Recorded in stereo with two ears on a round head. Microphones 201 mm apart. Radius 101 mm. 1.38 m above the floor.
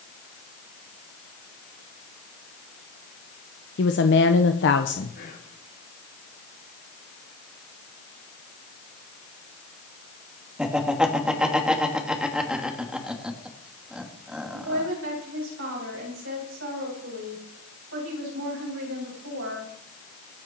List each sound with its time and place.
3.8 s a woman speaking: 55° left (ahead or behind), 1.1 m
5.2 s whispering: 60° left (ahead or behind), 5.5 m
10.6 s laughter: 5° right (ahead or behind), 2.5 m
14.5 s a woman speaking: 70° right (ahead or behind), 9 m